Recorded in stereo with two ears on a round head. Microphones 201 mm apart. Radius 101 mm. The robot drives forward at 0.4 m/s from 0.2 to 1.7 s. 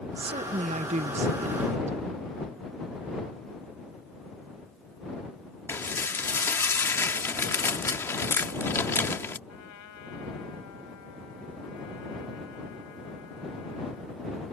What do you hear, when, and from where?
0.2 s a woman speaking: 25° right (ahead or behind); by 2.0 s 30° right (ahead or behind)
5.7 s dishes clattering: 10° left (ahead or behind)
9.5 s a trumpet: 85° left